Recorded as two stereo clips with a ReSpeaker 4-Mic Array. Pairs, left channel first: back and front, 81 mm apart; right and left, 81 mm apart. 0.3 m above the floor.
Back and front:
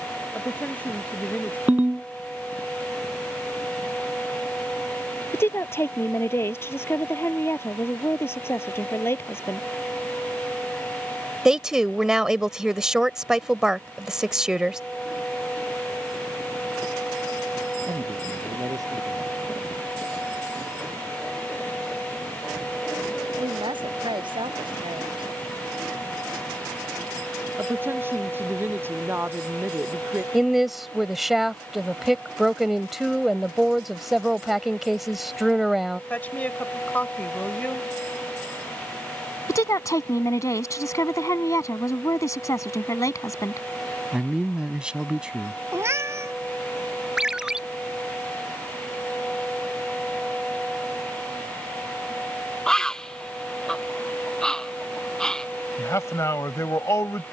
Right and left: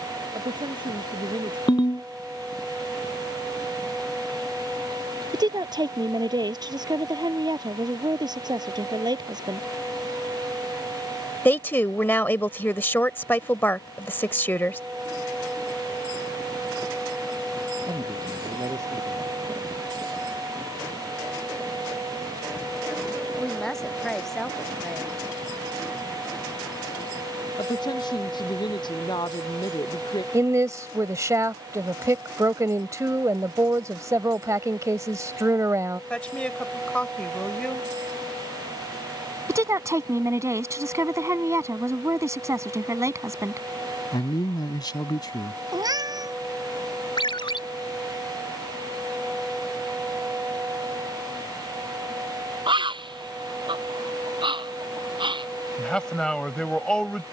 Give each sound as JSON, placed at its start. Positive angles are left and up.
{"t": 0.3, "sound": "a woman speaking", "azimuth_deg": 110}
{"t": 1.7, "sound": "a ringtone", "azimuth_deg": -70}
{"t": 5.3, "sound": "a woman speaking", "azimuth_deg": 120}
{"t": 11.4, "sound": "a woman speaking", "azimuth_deg": -70}
{"t": 17.9, "sound": "a man speaking", "azimuth_deg": 40}
{"t": 23.4, "sound": "a woman speaking", "azimuth_deg": -5}
{"t": 27.6, "sound": "a woman speaking", "azimuth_deg": -65}
{"t": 30.3, "sound": "a woman speaking", "azimuth_deg": 85}
{"t": 36.1, "sound": "a woman speaking", "azimuth_deg": -145}
{"t": 39.5, "sound": "a woman speaking", "azimuth_deg": 135}
{"t": 44.1, "sound": "a man speaking", "azimuth_deg": -75}
{"t": 45.7, "sound": "a cat meowing", "azimuth_deg": 55}
{"t": 47.2, "sound": "a ringtone", "azimuth_deg": -80}
{"t": 52.7, "sound": "a bird", "azimuth_deg": 100}
{"t": 55.8, "sound": "a man speaking", "azimuth_deg": -165}